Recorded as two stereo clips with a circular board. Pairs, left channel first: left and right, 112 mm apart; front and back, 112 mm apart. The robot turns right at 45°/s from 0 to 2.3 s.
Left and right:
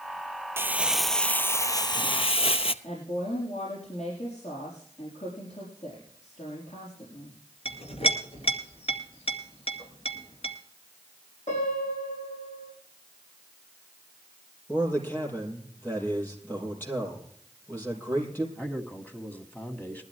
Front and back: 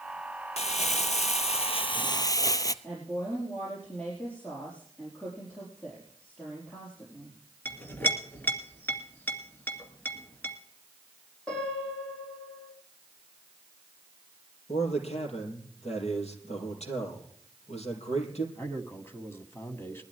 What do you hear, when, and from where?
0.6 s crumpling: 20° right, 0.8 m; by 2.7 s 55° left, 0.8 m
2.8 s a woman speaking: 75° left, 5 m
7.7 s a clink: 70° left, 2 m
11.5 s a piano: 85° left, 7 m
14.7 s a man speaking: 20° left, 4.5 m
18.6 s a man speaking: 35° left, 1.6 m